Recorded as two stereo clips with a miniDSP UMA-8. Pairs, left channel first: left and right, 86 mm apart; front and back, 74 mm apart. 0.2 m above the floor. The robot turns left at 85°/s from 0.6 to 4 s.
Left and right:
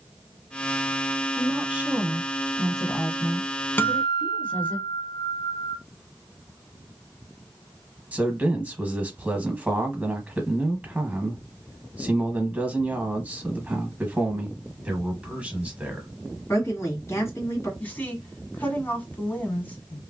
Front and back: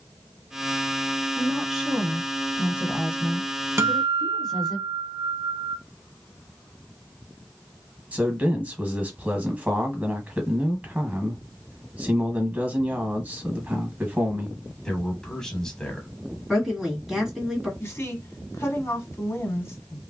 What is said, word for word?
"I'm not sure," answered Ozma, "but it feels as if..." So dense was this pleasant fog that I could at no time see more than a dozen yards of the path before me. There were persons there. Brokenly, gaspingly, bro- You see, cutting off the limbs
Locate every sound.
1.4 s a woman speaking: 70° right, 0.9 m; by 4.8 s 65° left, 0.9 m
3.8 s a guitar: 145° left, 0.6 m; by 5.8 s 125° left, 0.6 m
8.1 s a man speaking: 140° right, 1.1 m
14.8 s a man speaking: 60° right, 1.0 m
16.5 s a woman speaking: 95° left, 1.7 m
17.8 s a woman speaking: 25° left, 1.2 m